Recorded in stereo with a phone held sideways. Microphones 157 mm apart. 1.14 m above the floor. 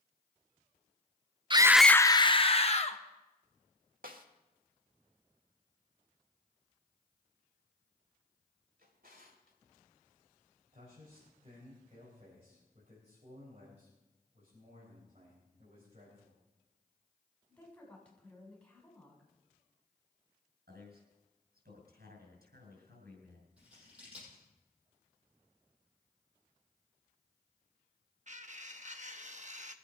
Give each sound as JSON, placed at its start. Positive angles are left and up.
{"t": 1.5, "sound": "a scream", "side_deg": -30, "distance_m": 0.6}
{"t": 4.0, "sound": "a snare drum", "side_deg": -65, "distance_m": 1.5}
{"t": 8.8, "sound": "a drawer", "side_deg": -75, "distance_m": 3.5}
{"t": 10.7, "sound": "a man speaking", "side_deg": -45, "distance_m": 5.0}
{"t": 17.5, "sound": "a woman speaking", "side_deg": 10, "distance_m": 7.0}
{"t": 20.7, "sound": "a man speaking", "side_deg": -85, "distance_m": 6.5}
{"t": 23.6, "sound": "scissors", "side_deg": -10, "distance_m": 8.0}
{"t": 28.3, "sound": "cutlery clinking", "side_deg": -50, "distance_m": 0.8}